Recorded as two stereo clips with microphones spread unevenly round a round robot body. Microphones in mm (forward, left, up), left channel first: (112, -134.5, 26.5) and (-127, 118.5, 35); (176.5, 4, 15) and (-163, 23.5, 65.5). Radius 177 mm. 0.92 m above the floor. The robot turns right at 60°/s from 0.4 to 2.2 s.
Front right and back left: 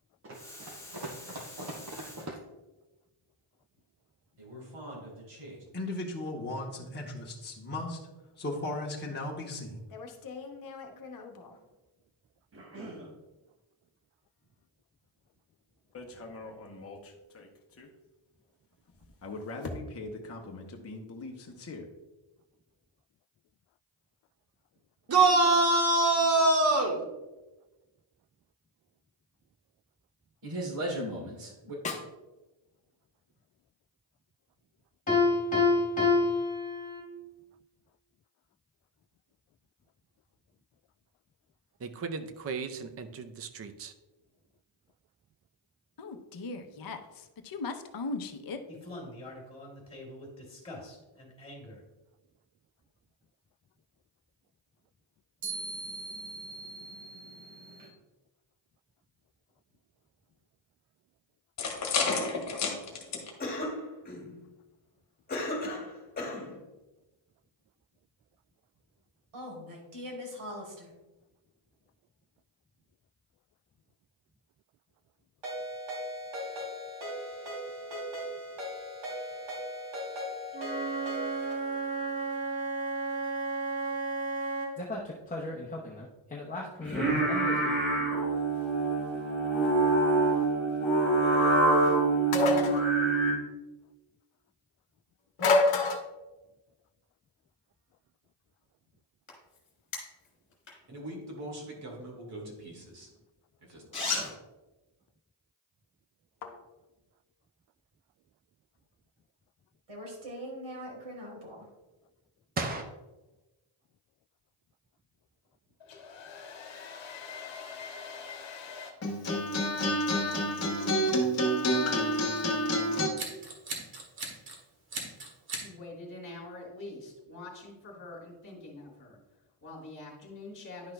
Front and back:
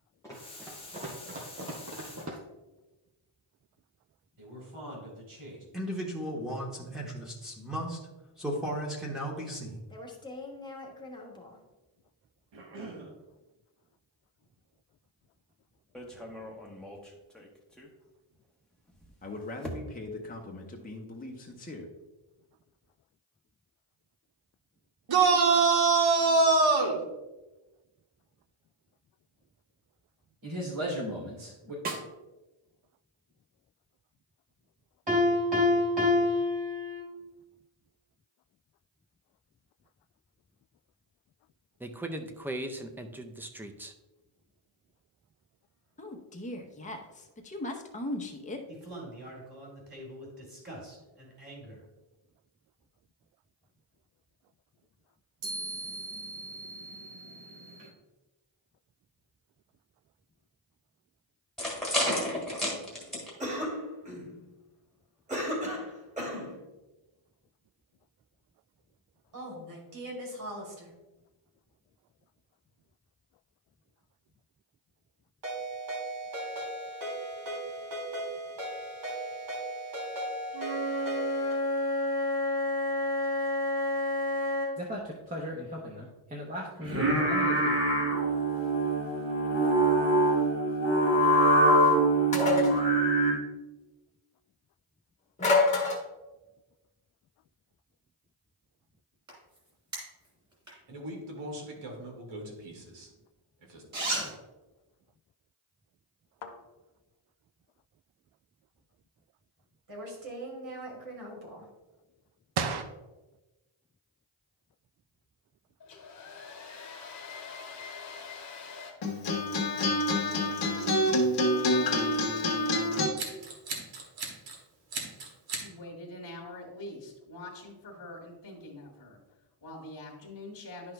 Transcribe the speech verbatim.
They were fond of the chase. Individual wants and interests must, so far as can now be seen. They were staying now at Grenoble. Sledgehammer on mulch, take two. I would rather be paid the compliment of being believed sincere. Goal! In his leisure moments, which they quitted the quays and entered the streets. Oh dear, yes, but you must own she is. He flung the article on the table with disgust and anger. Oh, my dear Miss Hollister. Zeppa took pleasure in helping them, and at last communicated with In a week, the Bolshevik government will go to pieces. If this... They were staying now at Grenoble. Waited an hour at least, watching for her and thinking of her, while the afternoon shadows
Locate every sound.
0.2 s running footsteps: 80° left, 2.5 m; by 2.4 s 155° left, 1.2 m
4.4 s a man speaking: 150° left, 4 m
5.7 s a man speaking: 85° right, 1.0 m
9.9 s a woman speaking: 75° right, 1.1 m
12.5 s a cough: 175° right, 1.1 m
15.9 s hammering: 85° right, 0.9 m
19.2 s a man speaking: 40° right, 0.8 m
25.1 s a shout: 175° left, 1.3 m
30.4 s a man speaking: 145° left, 3 m
31.9 s a snare drum: 120° right, 0.8 m
35.1 s a piano: 115° right, 2.5 m
41.8 s a man speaking: 85° left, 0.5 m
46.0 s a woman speaking: 65° right, 0.7 m
48.7 s a man speaking: 120° right, 2.5 m
55.4 s a chime: 165° left, 3.5 m
61.6 s a rattle: 95° right, 1.6 m
63.4 s a cough: 110° right, 2 m
69.3 s a woman speaking: 140° left, 3 m
75.4 s a ringtone: 140° left, 3 m
80.5 s a flute: 170° right, 2.5 m
84.8 s a man speaking: 115° right, 0.9 m
86.8 s singing: 135° right, 3.5 m
92.3 s dishes clattering: 75° right, 1.1 m
99.3 s a crack: 105° right, 2.5 m
100.9 s a man speaking: 175° left, 2 m
103.9 s a zipper: 120° right, 3.5 m
106.4 s a thud: 20° right, 1.0 m
109.9 s a woman speaking: 140° left, 3.5 m
112.6 s a gunshot: 160° right, 0.7 m
115.8 s a hair dryer: 50° right, 1.1 m
119.0 s a guitar: straight ahead, 1.3 m
123.2 s scissors: 175° right, 1.6 m
125.6 s a woman speaking: straight ahead, 1.8 m